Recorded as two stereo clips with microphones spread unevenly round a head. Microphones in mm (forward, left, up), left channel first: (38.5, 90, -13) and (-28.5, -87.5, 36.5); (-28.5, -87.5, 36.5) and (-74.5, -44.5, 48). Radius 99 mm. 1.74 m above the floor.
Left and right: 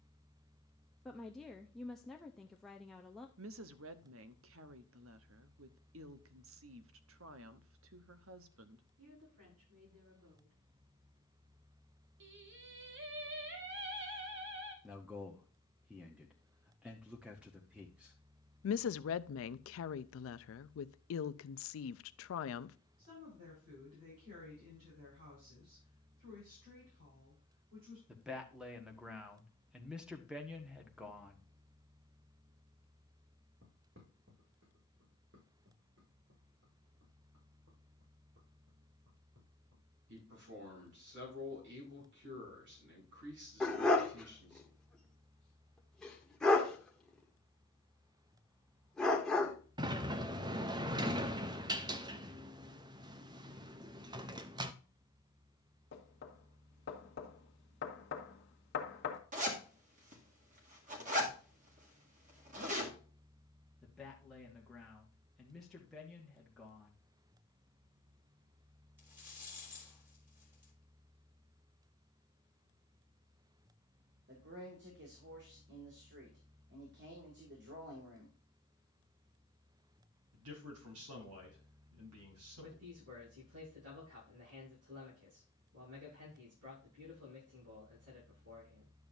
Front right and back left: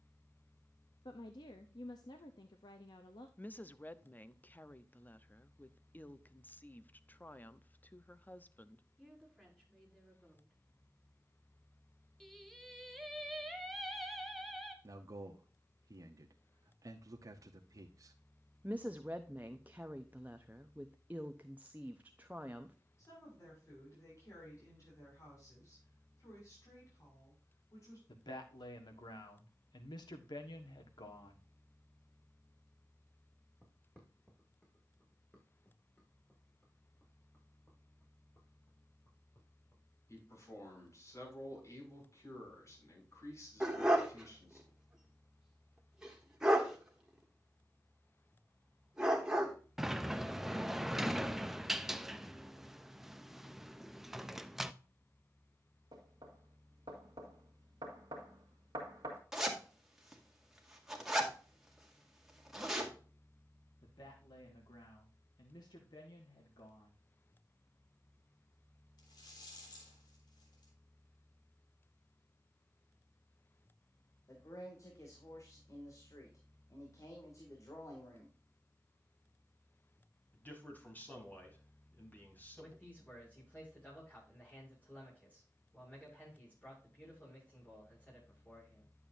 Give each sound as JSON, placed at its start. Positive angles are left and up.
{"t": 1.1, "sound": "a woman speaking", "azimuth_deg": -25, "distance_m": 0.6}
{"t": 3.4, "sound": "a woman speaking", "azimuth_deg": -105, "distance_m": 0.8}
{"t": 9.0, "sound": "a woman speaking", "azimuth_deg": -120, "distance_m": 5.5}
{"t": 12.2, "sound": "singing", "azimuth_deg": -130, "distance_m": 1.6}
{"t": 14.8, "sound": "a man speaking", "azimuth_deg": 170, "distance_m": 0.9}
{"t": 18.6, "sound": "a woman speaking", "azimuth_deg": 70, "distance_m": 0.5}
{"t": 23.0, "sound": "a woman speaking", "azimuth_deg": -85, "distance_m": 6.0}
{"t": 28.1, "sound": "a man speaking", "azimuth_deg": -25, "distance_m": 1.3}
{"t": 33.6, "sound": "footsteps", "azimuth_deg": -120, "distance_m": 4.5}
{"t": 40.1, "sound": "a man speaking", "azimuth_deg": -80, "distance_m": 6.0}
{"t": 43.6, "sound": "a dog barking", "azimuth_deg": -175, "distance_m": 1.4}
{"t": 49.8, "sound": "a sliding door", "azimuth_deg": -150, "distance_m": 0.5}
{"t": 55.9, "sound": "knocking", "azimuth_deg": 110, "distance_m": 1.4}
{"t": 59.3, "sound": "a zipper", "azimuth_deg": -145, "distance_m": 1.9}
{"t": 63.8, "sound": "a man speaking", "azimuth_deg": -25, "distance_m": 1.5}
{"t": 69.0, "sound": "a rattle", "azimuth_deg": -35, "distance_m": 3.0}
{"t": 74.3, "sound": "a man speaking", "azimuth_deg": -80, "distance_m": 2.0}
{"t": 80.3, "sound": "a man speaking", "azimuth_deg": -105, "distance_m": 3.5}
{"t": 82.6, "sound": "a man speaking", "azimuth_deg": -105, "distance_m": 7.5}